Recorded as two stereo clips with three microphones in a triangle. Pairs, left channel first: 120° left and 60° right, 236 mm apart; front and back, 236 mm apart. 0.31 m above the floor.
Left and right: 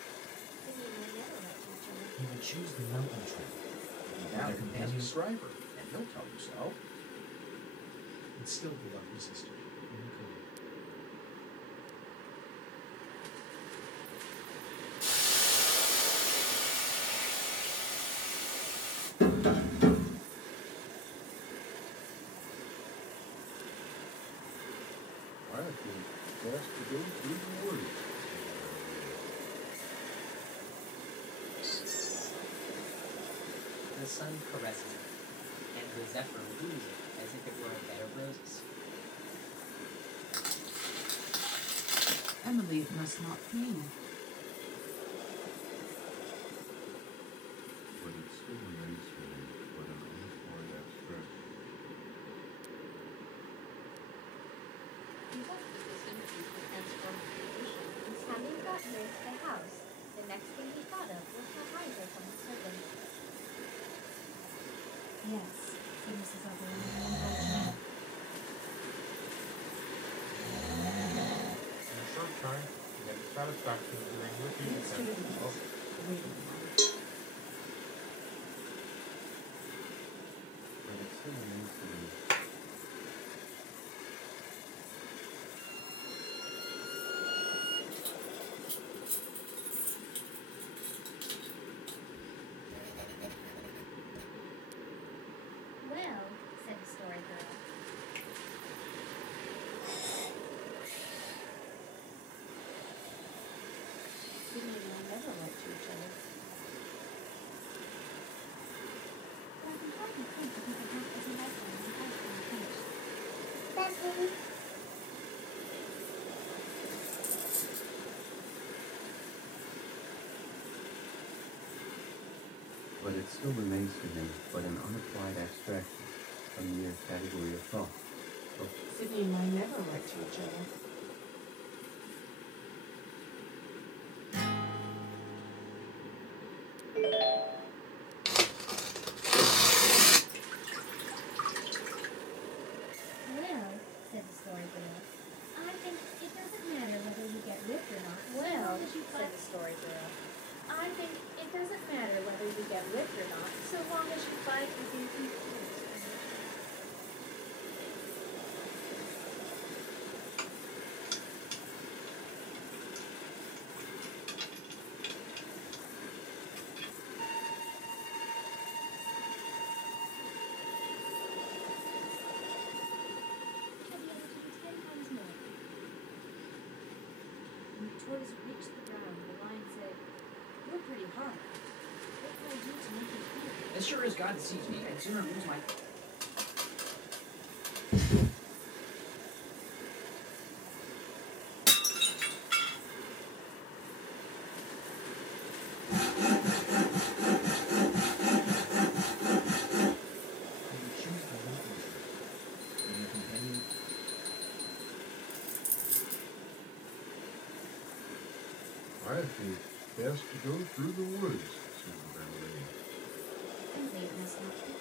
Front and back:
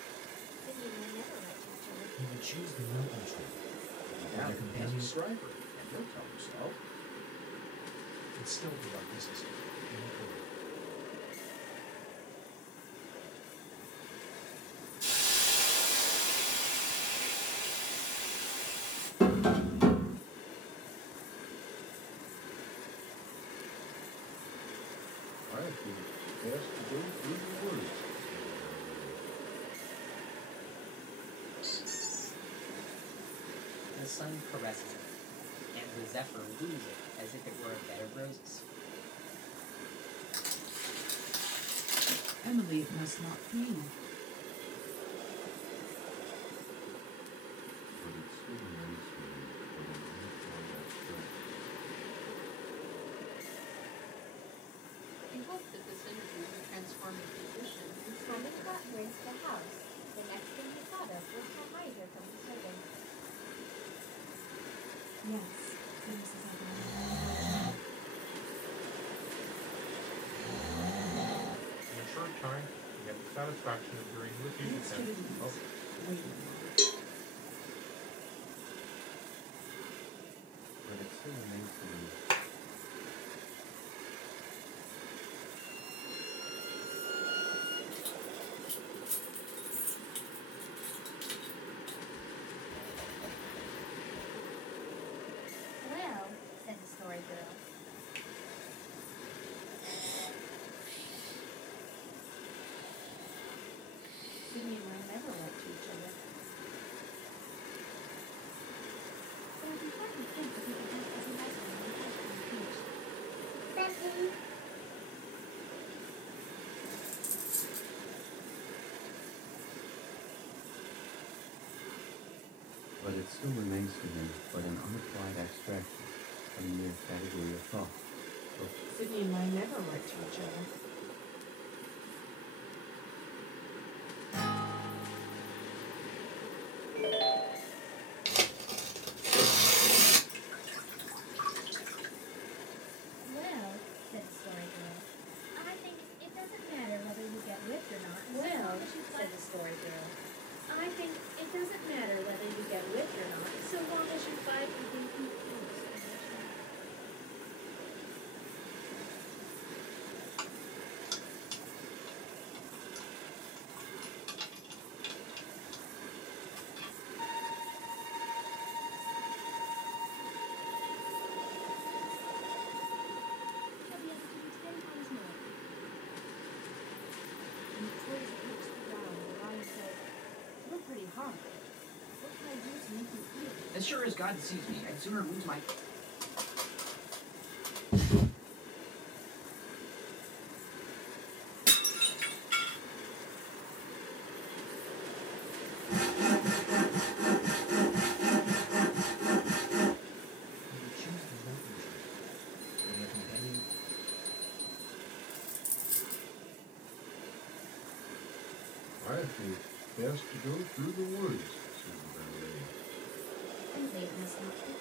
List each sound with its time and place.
0.6 s a woman speaking: 95° left, 1.4 m
2.2 s a man speaking: 160° right, 1.9 m
4.1 s a man speaking: 155° right, 1.1 m
8.4 s a man speaking: 85° left, 1.6 m
15.0 s a hiss: 165° right, 1.7 m
19.2 s tapping: 90° left, 0.9 m
25.5 s a man speaking: 55° left, 1.0 m
31.6 s a squeak: 125° left, 0.8 m
33.9 s a man speaking: 60° left, 1.2 m
40.3 s crushing: 145° right, 0.9 m
42.4 s a woman speaking: 55° left, 1.9 m
48.0 s a man speaking: 45° left, 1.5 m
55.3 s a woman speaking: 85° right, 1.7 m
58.3 s a woman speaking: 40° left, 0.9 m
65.2 s a woman speaking: 165° right, 1.9 m
66.7 s snoring: 100° right, 1.3 m
71.9 s a man speaking: 95° right, 1.2 m
74.6 s a woman speaking: 10° left, 0.9 m
76.8 s a cowbell: 5° left, 0.6 m
80.8 s a man speaking: 150° left, 0.9 m
82.3 s a clap: 60° right, 1.0 m
85.6 s a violin: 125° right, 0.6 m
87.9 s keys jangling: 95° right, 0.9 m
92.2 s writing: 95° right, 0.6 m
95.8 s a woman speaking: 85° left, 2.0 m
98.2 s a finger snap: 20° left, 0.8 m
99.8 s breathing: 165° right, 1.7 m
104.5 s a woman speaking: 80° left, 1.2 m
109.6 s a woman speaking: 50° left, 1.5 m
113.8 s a child speaking: 170° right, 0.8 m
116.8 s a dropped coin: 90° left, 1.4 m
123.0 s a man speaking: 170° left, 0.8 m
128.9 s a woman speaking: 105° left, 1.4 m
134.3 s a guitar: 100° right, 1.2 m
136.9 s a ringtone: 25° right, 1.0 m
138.2 s tearing paper: 155° right, 0.5 m
140.3 s dripping: 135° right, 1.9 m
143.3 s a woman speaking: 15° right, 1.1 m
148.3 s a woman speaking: straight behind, 1.0 m
154.8 s a woman speaking: 35° left, 1.5 m
160.4 s keys jangling: 110° right, 1.2 m
167.2 s a violin: 70° left, 1.0 m
173.8 s a woman speaking: 120° left, 0.9 m
177.8 s a woman speaking: 65° left, 1.4 m
183.7 s a man speaking: 80° right, 1.7 m
185.7 s a dropped coin: 70° right, 0.7 m
187.9 s a thud: 70° left, 1.1 m
191.7 s dishes clattering: 150° right, 0.9 m
195.9 s sawing: 125° right, 1.0 m
200.7 s a man speaking: 5° right, 1.2 m
202.6 s a bell: 110° right, 1.7 m
205.3 s a dropped coin: 45° right, 0.6 m
209.0 s a man speaking: 30° left, 1.2 m
213.7 s a woman speaking: 70° left, 1.8 m